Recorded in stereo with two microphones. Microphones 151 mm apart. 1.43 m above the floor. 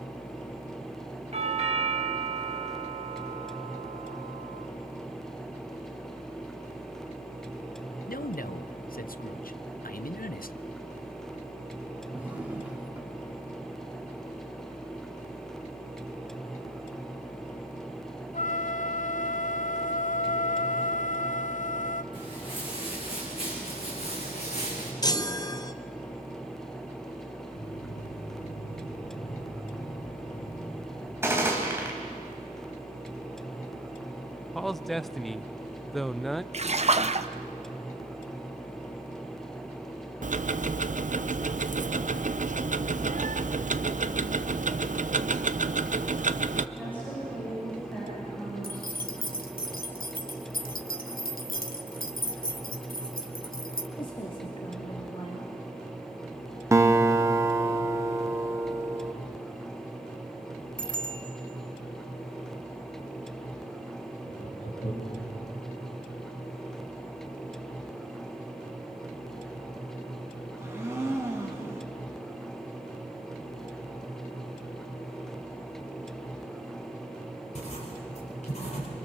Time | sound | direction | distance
1.3 | a doorbell | 45° right (ahead or behind) | 1.7 m
8.1 | a man speaking | 70° left (ahead or behind) | 0.6 m
12.1 | a drawer | 10° right (ahead or behind) | 1.9 m
18.3 | a flute | 55° left (ahead or behind) | 0.5 m
22.1 | footsteps | 35° left (ahead or behind) | 8 m
25.0 | a chime | 25° left (ahead or behind) | 0.6 m
27.6 | footsteps | 55° left (ahead or behind) | 5 m
31.2 | a gunshot | 15° right (ahead or behind) | 3.5 m
34.5 | a man speaking | centre (ahead or behind) | 0.6 m
36.5 | a splash | 45° right (ahead or behind) | 0.7 m
40.2 | ticking | 55° right (ahead or behind) | 0.6 m
46.8 | a woman speaking | 10° left (ahead or behind) | 8.5 m
48.6 | keys jangling | 75° left (ahead or behind) | 1.1 m
54.0 | a woman speaking | 35° left (ahead or behind) | 2.5 m
56.7 | a guitar | 20° right (ahead or behind) | 1.1 m
60.8 | a bicycle bell | 10° left (ahead or behind) | 3 m
64.2 | laughter | 55° left (ahead or behind) | 8.5 m
70.6 | a blender | 15° right (ahead or behind) | 2.5 m
77.5 | writing | 50° left (ahead or behind) | 4.5 m